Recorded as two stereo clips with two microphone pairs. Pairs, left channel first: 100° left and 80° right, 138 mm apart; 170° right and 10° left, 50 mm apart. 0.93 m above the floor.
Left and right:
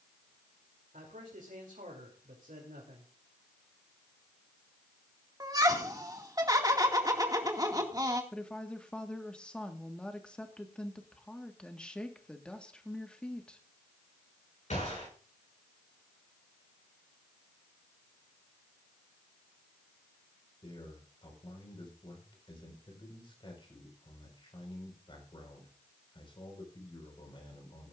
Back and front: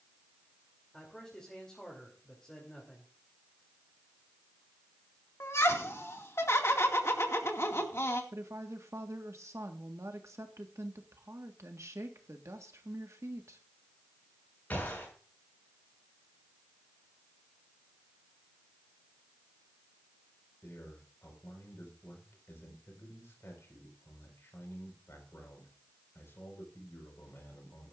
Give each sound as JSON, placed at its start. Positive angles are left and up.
{"t": 0.9, "sound": "a man speaking", "azimuth_deg": -100, "distance_m": 3.0}
{"t": 5.4, "sound": "laughter", "azimuth_deg": -145, "distance_m": 2.0}
{"t": 8.3, "sound": "a woman speaking", "azimuth_deg": 20, "distance_m": 1.6}
{"t": 14.7, "sound": "a gunshot", "azimuth_deg": 130, "distance_m": 7.0}
{"t": 20.6, "sound": "a man speaking", "azimuth_deg": 150, "distance_m": 5.0}